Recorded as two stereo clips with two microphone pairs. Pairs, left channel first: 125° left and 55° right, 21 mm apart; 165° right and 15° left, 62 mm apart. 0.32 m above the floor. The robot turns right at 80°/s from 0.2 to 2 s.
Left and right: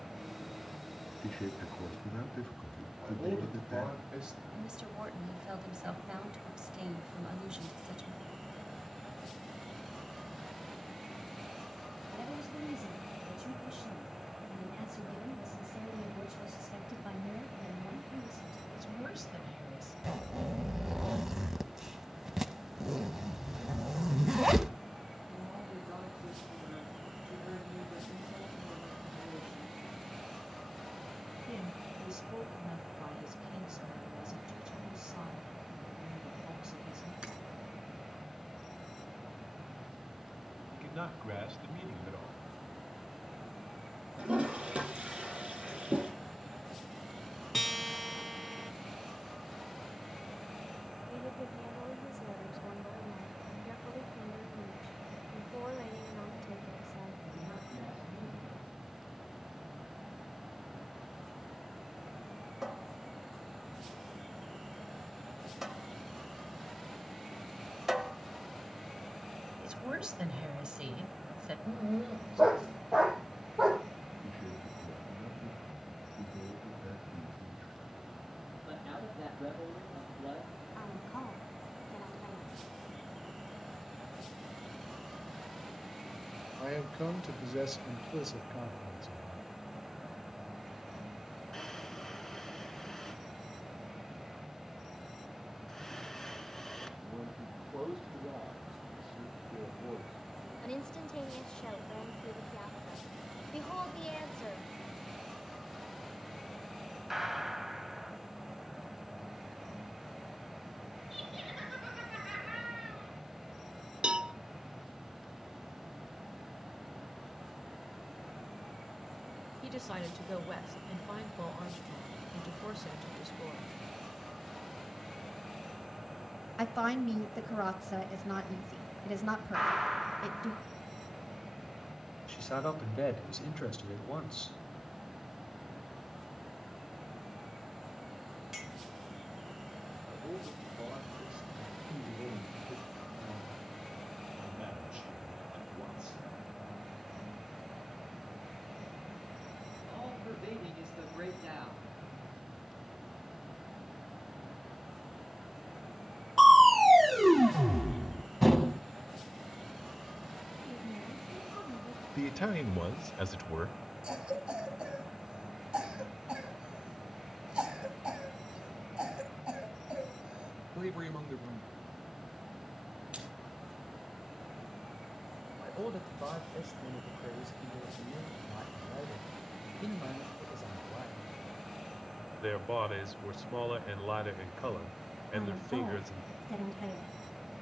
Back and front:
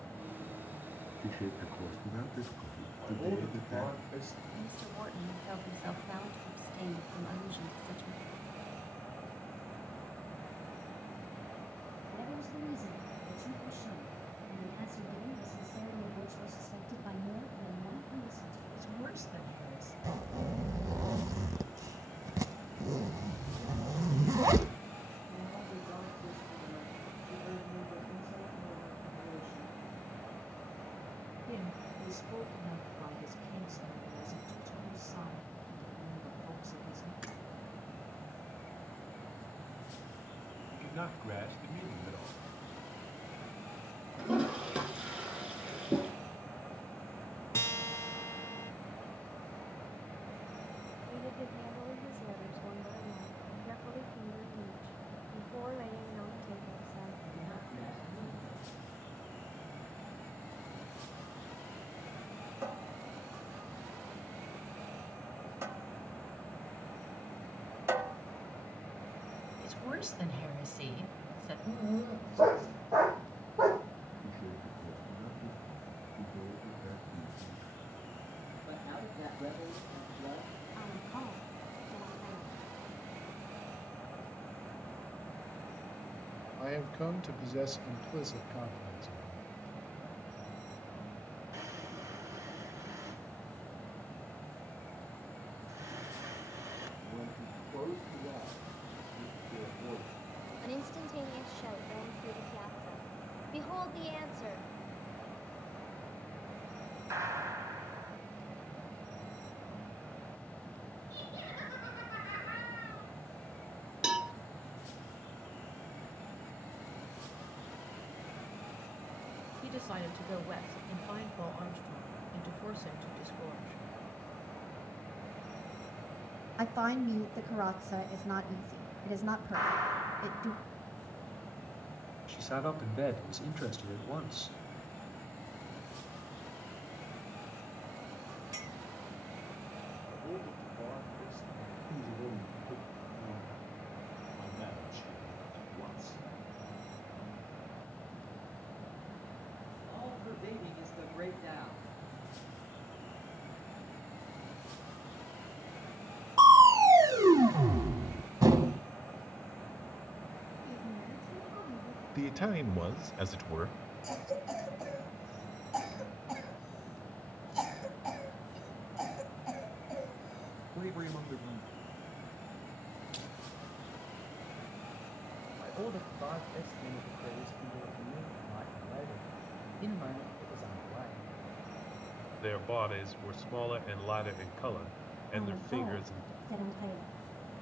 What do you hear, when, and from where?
1.2 s a man speaking: 35° left, 1.8 m; by 4.0 s 100° left, 1.8 m
3.0 s a man speaking: 15° right, 5 m
4.5 s a woman speaking: 40° right, 1.7 m
12.1 s a woman speaking: 5° right, 2.5 m
18.7 s a woman speaking: 20° left, 2.5 m
20.0 s a zipper: 5° left, 0.8 m
25.3 s a woman speaking: 25° right, 3.5 m
31.5 s a woman speaking: 10° right, 2.5 m
37.2 s tapping: 55° right, 5 m
40.7 s a man speaking: 30° right, 1.5 m
44.2 s a toilet flushing: 50° right, 7.5 m
47.5 s a guitar: 145° right, 0.6 m
51.1 s a woman speaking: 25° left, 1.3 m
57.2 s a man speaking: 50° right, 5.5 m
62.6 s a cupboard door: straight ahead, 0.9 m
69.6 s a woman speaking: 55° right, 2 m
71.7 s a dog barking: 5° left, 6 m
74.2 s a man speaking: 5° right, 5 m
78.7 s a man speaking: 5° left, 10 m
80.8 s a woman speaking: 105° left, 2.5 m
86.6 s a man speaking: 55° right, 1.0 m
91.5 s a drawer: 55° left, 2.0 m
97.0 s a man speaking: 5° left, 9.5 m
100.6 s a woman speaking: 105° left, 1.3 m
107.1 s a gunshot: 10° left, 1.4 m
111.1 s laughter: 15° left, 9.5 m
114.0 s a cowbell: 60° right, 0.6 m
119.6 s a woman speaking: 10° left, 1.3 m
126.6 s a woman speaking: 25° left, 1.4 m
129.5 s a gunshot: 15° left, 7 m
132.3 s a man speaking: 90° left, 1.9 m
138.5 s a clink: 5° left, 3.5 m
140.0 s a man speaking: 25° right, 4.5 m
141.9 s a man speaking: 25° left, 6 m
144.4 s a man speaking: 15° right, 9.5 m
149.9 s a man speaking: 20° right, 4.5 m
156.4 s crushing: 35° left, 0.5 m
160.6 s a woman speaking: 40° left, 4.5 m
162.2 s a man speaking: 85° left, 0.8 m
164.0 s a cough: 60° right, 2 m
170.8 s a man speaking: 30° left, 1.4 m
173.1 s a splash: 50° right, 3 m
175.6 s a man speaking: 25° left, 1.2 m
182.4 s a man speaking: 115° right, 0.9 m
185.3 s a woman speaking: 35° left, 7 m